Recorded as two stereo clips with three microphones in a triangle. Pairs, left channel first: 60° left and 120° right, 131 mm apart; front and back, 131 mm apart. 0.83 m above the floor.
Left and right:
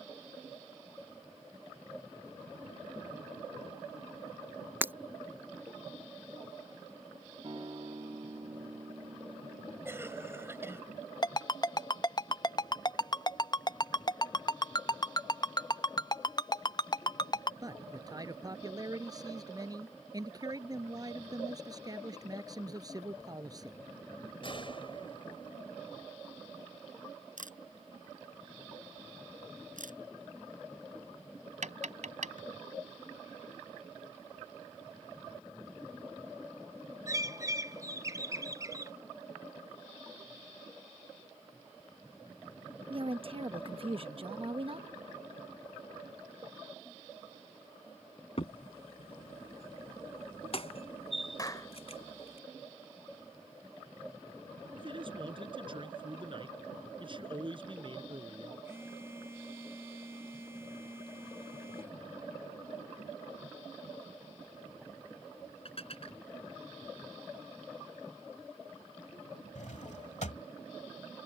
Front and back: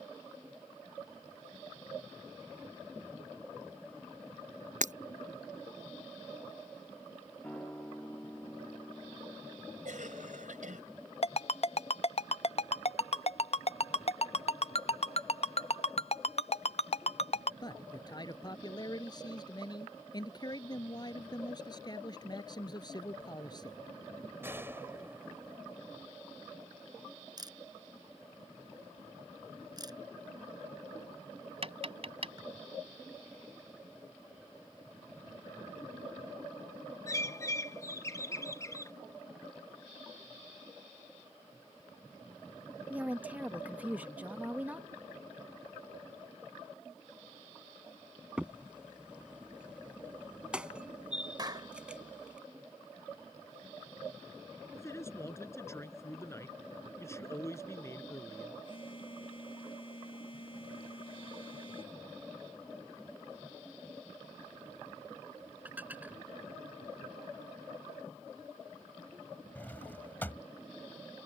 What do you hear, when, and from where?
4.8 s breaking glass: 165° left
7.4 s a guitar: 80° right
9.8 s a cough: 170° left
11.2 s a ringtone: 10° left
17.6 s a man speaking: 60° right
24.4 s a gunshot: 105° left
27.4 s a camera shutter: 120° right
31.6 s tapping: 140° right
37.1 s a bird: 60° right
42.9 s a woman speaking: 110° right
48.4 s a crack: 95° left
51.4 s a clap: 120° left
54.8 s a man speaking: 70° right
58.6 s a phone buzzing: 50° right
65.7 s dishes clattering: 100° left
69.5 s a drawer: 75° left